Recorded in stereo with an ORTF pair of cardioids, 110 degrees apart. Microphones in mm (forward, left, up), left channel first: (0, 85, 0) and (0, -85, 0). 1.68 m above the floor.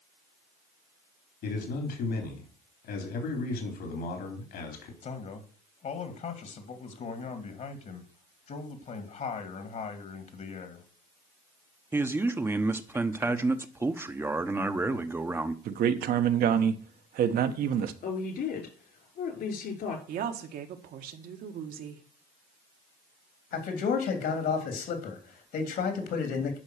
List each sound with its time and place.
1.4 s a man speaking: 70° left, 4 m
5.0 s a man speaking: 50° left, 2 m
11.9 s a man speaking: 15° right, 1.0 m
15.7 s a man speaking: 65° right, 1.3 m
18.0 s a woman speaking: 60° left, 4 m
20.1 s a woman speaking: 65° right, 1.6 m
23.5 s a man speaking: 65° left, 3.5 m